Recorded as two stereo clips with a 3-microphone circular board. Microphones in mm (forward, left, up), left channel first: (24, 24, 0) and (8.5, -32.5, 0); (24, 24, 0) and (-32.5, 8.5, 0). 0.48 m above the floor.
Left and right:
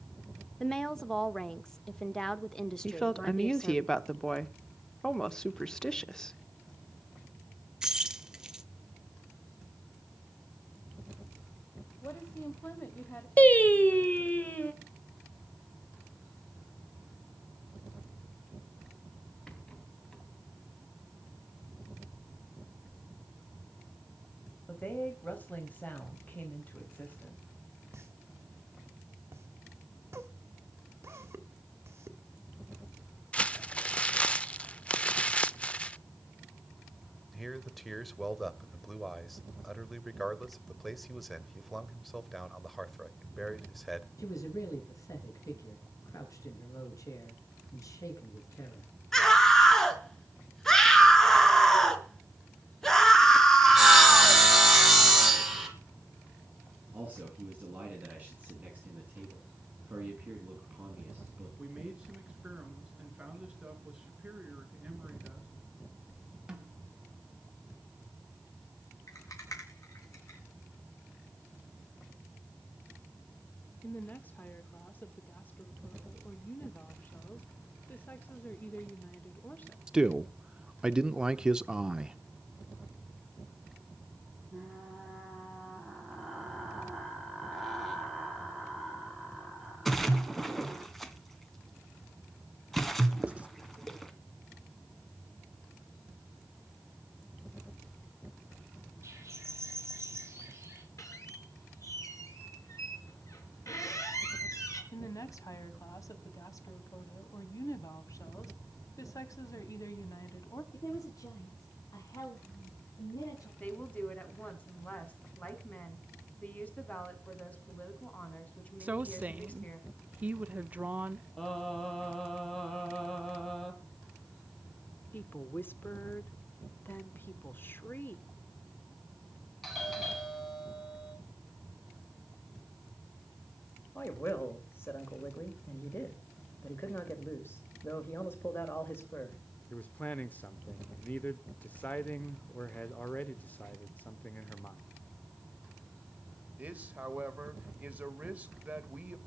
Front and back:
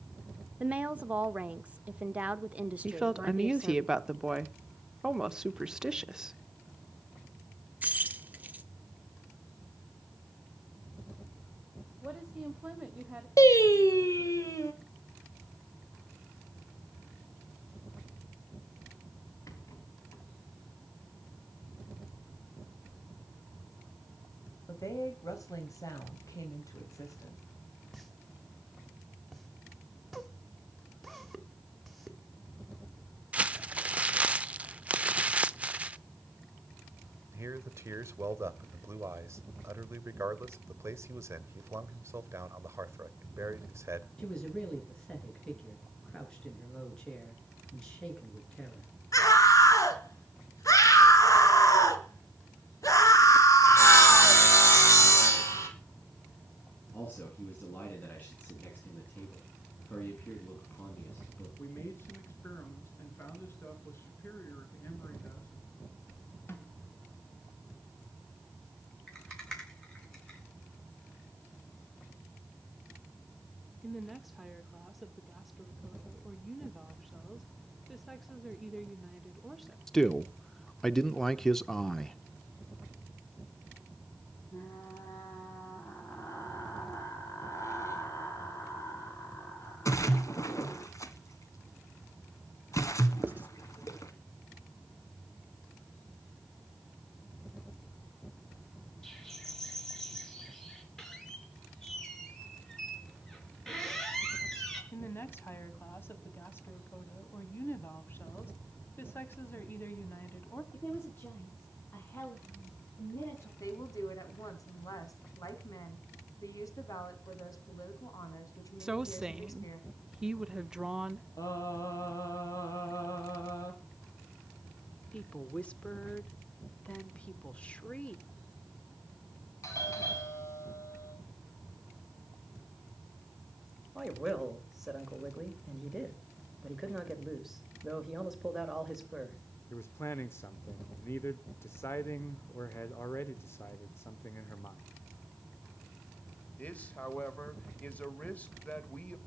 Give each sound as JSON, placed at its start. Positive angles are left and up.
{"t": 0.6, "sound": "a woman speaking", "azimuth_deg": 145, "distance_m": 0.9}
{"t": 2.8, "sound": "a woman speaking", "azimuth_deg": 130, "distance_m": 0.9}
{"t": 7.8, "sound": "keys jangling", "azimuth_deg": -175, "distance_m": 0.8}
{"t": 12.0, "sound": "a woman speaking", "azimuth_deg": 120, "distance_m": 2.5}
{"t": 13.4, "sound": "singing", "azimuth_deg": 15, "distance_m": 2.0}
{"t": 19.5, "sound": "a rattle", "azimuth_deg": 0, "distance_m": 3.0}
{"t": 24.7, "sound": "a woman speaking", "azimuth_deg": 15, "distance_m": 3.0}
{"t": 27.9, "sound": "a pop", "azimuth_deg": -75, "distance_m": 2.0}
{"t": 33.3, "sound": "crumpling", "azimuth_deg": 135, "distance_m": 0.6}
{"t": 37.3, "sound": "a man speaking", "azimuth_deg": 160, "distance_m": 1.4}
{"t": 44.2, "sound": "a man speaking", "azimuth_deg": 90, "distance_m": 6.0}
{"t": 49.1, "sound": "a scream", "azimuth_deg": -10, "distance_m": 5.0}
{"t": 53.7, "sound": "sawing", "azimuth_deg": -25, "distance_m": 5.0}
{"t": 56.9, "sound": "a man speaking", "azimuth_deg": -45, "distance_m": 5.0}
{"t": 61.6, "sound": "a man speaking", "azimuth_deg": -30, "distance_m": 6.0}
{"t": 66.5, "sound": "a snare drum", "azimuth_deg": -30, "distance_m": 3.5}
{"t": 69.1, "sound": "a rattle", "azimuth_deg": 95, "distance_m": 6.0}
{"t": 73.8, "sound": "a woman speaking", "azimuth_deg": 105, "distance_m": 1.6}
{"t": 79.9, "sound": "a man speaking", "azimuth_deg": -50, "distance_m": 0.7}
{"t": 84.5, "sound": "frying", "azimuth_deg": -20, "distance_m": 7.5}
{"t": 89.8, "sound": "a splash", "azimuth_deg": -10, "distance_m": 2.0}
{"t": 93.2, "sound": "writing", "azimuth_deg": -155, "distance_m": 0.5}
{"t": 99.0, "sound": "a bird", "azimuth_deg": -65, "distance_m": 6.5}
{"t": 101.0, "sound": "a squeak", "azimuth_deg": 95, "distance_m": 5.0}
{"t": 104.9, "sound": "a woman speaking", "azimuth_deg": 65, "distance_m": 3.0}
{"t": 110.7, "sound": "a woman speaking", "azimuth_deg": 70, "distance_m": 5.0}
{"t": 113.6, "sound": "a woman speaking", "azimuth_deg": 10, "distance_m": 4.0}
{"t": 118.8, "sound": "a woman speaking", "azimuth_deg": -100, "distance_m": 0.7}
{"t": 121.4, "sound": "singing", "azimuth_deg": -10, "distance_m": 4.0}
{"t": 125.1, "sound": "a woman speaking", "azimuth_deg": 70, "distance_m": 1.2}
{"t": 129.6, "sound": "a doorbell", "azimuth_deg": -15, "distance_m": 6.0}
{"t": 133.9, "sound": "a man speaking", "azimuth_deg": 110, "distance_m": 2.5}
{"t": 139.7, "sound": "a man speaking", "azimuth_deg": 30, "distance_m": 1.0}
{"t": 146.6, "sound": "a man speaking", "azimuth_deg": -45, "distance_m": 2.0}